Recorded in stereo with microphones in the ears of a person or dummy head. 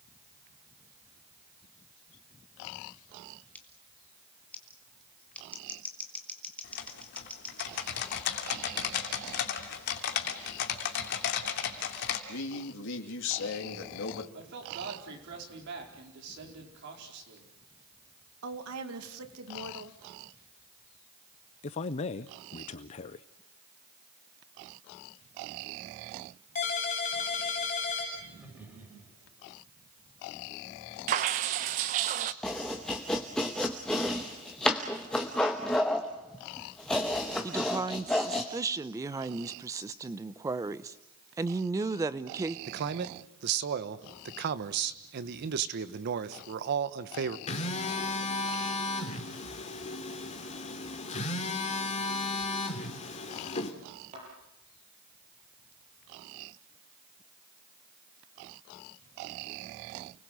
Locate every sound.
3.5 s scissors: 5° left (ahead or behind), 1.8 m
6.6 s typing on a keyboard: 55° left (ahead or behind), 2.5 m
12.3 s a man speaking: 65° left (ahead or behind), 3 m
14.3 s a man speaking: 60° right (ahead or behind), 5 m
18.4 s a woman speaking: 80° right, 2.5 m
21.6 s a man speaking: 30° left (ahead or behind), 0.6 m
26.6 s a ringtone: 40° left (ahead or behind), 7 m
28.1 s laughter: 10° right (ahead or behind), 8 m
31.1 s dripping: 35° right (ahead or behind), 0.8 m
32.4 s chopping: centre (ahead or behind), 0.9 m
37.4 s a woman speaking: 20° right (ahead or behind), 1.0 m
42.7 s a man speaking: 55° right (ahead or behind), 1.3 m
47.5 s a phone buzzing: 35° left (ahead or behind), 2.5 m
54.1 s a thud: 35° right (ahead or behind), 10 m